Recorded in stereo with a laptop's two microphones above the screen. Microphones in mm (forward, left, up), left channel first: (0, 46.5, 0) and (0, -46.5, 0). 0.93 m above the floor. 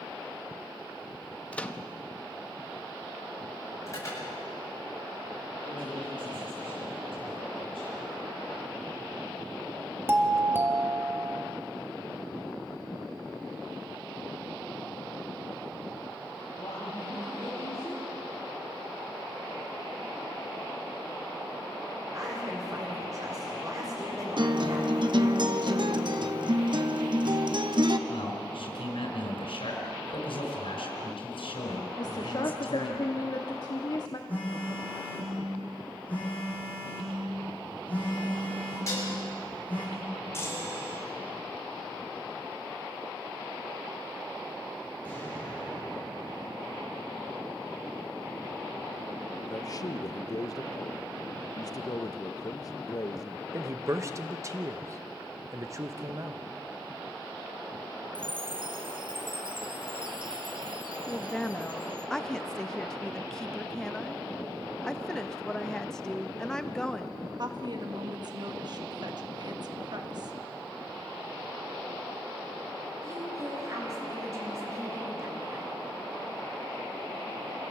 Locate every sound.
1.5 s a microwave: 15° left (ahead or behind), 0.9 m
3.9 s an alarm: 35° left (ahead or behind), 8.5 m
5.7 s a man speaking: 65° right (ahead or behind), 10 m
10.1 s a doorbell: 25° right (ahead or behind), 1.6 m
16.6 s a woman speaking: 40° left (ahead or behind), 5.5 m
22.1 s a woman speaking: 40° right (ahead or behind), 3 m
24.4 s a guitar: 55° right (ahead or behind), 1.0 m
28.1 s a man speaking: 75° left (ahead or behind), 5 m
32.0 s a woman speaking: 50° left (ahead or behind), 1.4 m
34.3 s a phone buzzing: 15° left (ahead or behind), 8.5 m
38.9 s dishes clattering: 30° left (ahead or behind), 9.5 m
40.3 s a chime: 30° left (ahead or behind), 4.5 m
45.0 s an explosion: 20° left (ahead or behind), 9 m
49.5 s a man speaking: 40° left (ahead or behind), 0.6 m
53.5 s a man speaking: 35° right (ahead or behind), 1.1 m
58.1 s a chime: 65° right (ahead or behind), 0.9 m
61.1 s a woman speaking: 5° left (ahead or behind), 0.6 m
67.4 s a woman speaking: 50° right (ahead or behind), 1.5 m
73.0 s a woman speaking: 35° right (ahead or behind), 5.5 m